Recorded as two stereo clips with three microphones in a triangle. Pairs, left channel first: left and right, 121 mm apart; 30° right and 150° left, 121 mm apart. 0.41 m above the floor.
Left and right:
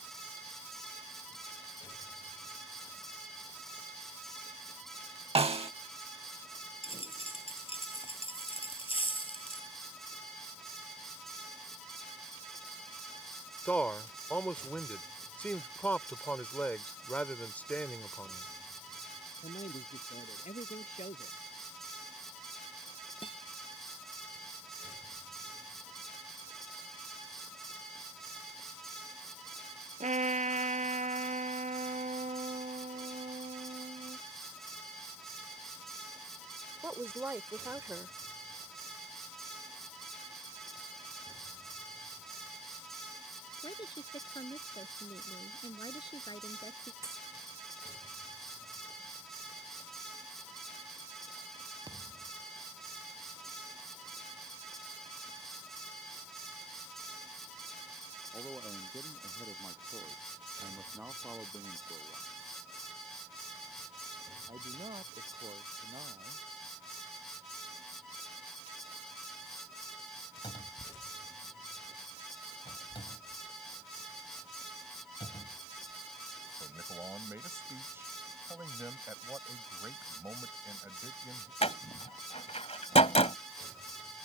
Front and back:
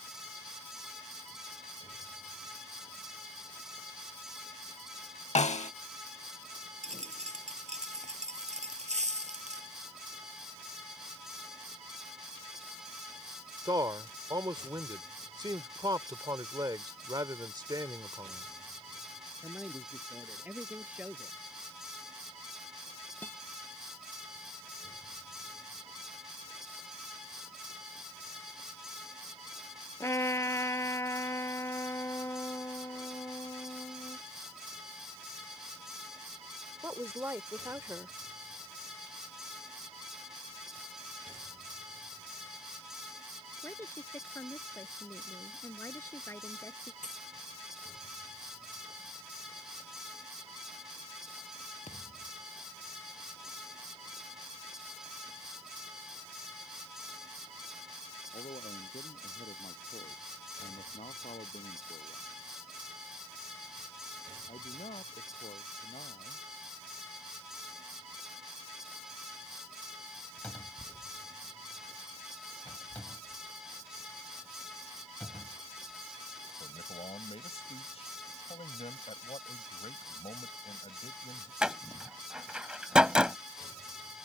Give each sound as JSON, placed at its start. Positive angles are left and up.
{"t": 5.3, "sound": "a snare drum", "azimuth_deg": -55}
{"t": 6.8, "sound": "a dropped coin", "azimuth_deg": 130}
{"t": 13.7, "sound": "a man speaking", "azimuth_deg": 160}
{"t": 19.4, "sound": "a man speaking", "azimuth_deg": 75}
{"t": 23.2, "sound": "a guitar", "azimuth_deg": 45}
{"t": 30.0, "sound": "a trumpet", "azimuth_deg": -100}
{"t": 36.8, "sound": "a woman speaking", "azimuth_deg": -150}
{"t": 43.6, "sound": "a woman speaking", "azimuth_deg": 40}
{"t": 47.0, "sound": "a dropped coin", "azimuth_deg": -20}
{"t": 51.9, "sound": "a thud", "azimuth_deg": -35}
{"t": 58.3, "sound": "a man speaking", "azimuth_deg": -10}
{"t": 64.5, "sound": "a man speaking", "azimuth_deg": -50}
{"t": 70.4, "sound": "a cupboard door", "azimuth_deg": 45}
{"t": 76.6, "sound": "a man speaking", "azimuth_deg": -25}
{"t": 81.6, "sound": "a door slam", "azimuth_deg": 65}